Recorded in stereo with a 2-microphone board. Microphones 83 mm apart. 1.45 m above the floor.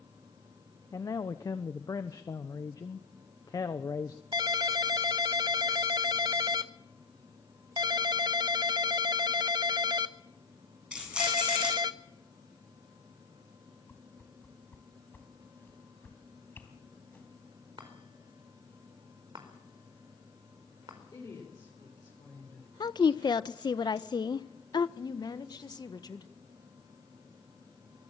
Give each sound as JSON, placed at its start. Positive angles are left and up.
{"t": 0.9, "sound": "a man speaking", "side_deg": 45, "distance_m": 0.9}
{"t": 4.3, "sound": "a ringtone", "side_deg": -55, "distance_m": 0.8}
{"t": 10.9, "sound": "keys jangling", "side_deg": -10, "distance_m": 9.5}
{"t": 13.9, "sound": "a whoosh", "side_deg": 25, "distance_m": 3.0}
{"t": 17.8, "sound": "a chime", "side_deg": -65, "distance_m": 4.5}
{"t": 21.1, "sound": "a woman speaking", "side_deg": 50, "distance_m": 5.0}
{"t": 22.8, "sound": "a woman speaking", "side_deg": 60, "distance_m": 0.9}
{"t": 25.0, "sound": "a woman speaking", "side_deg": 55, "distance_m": 1.3}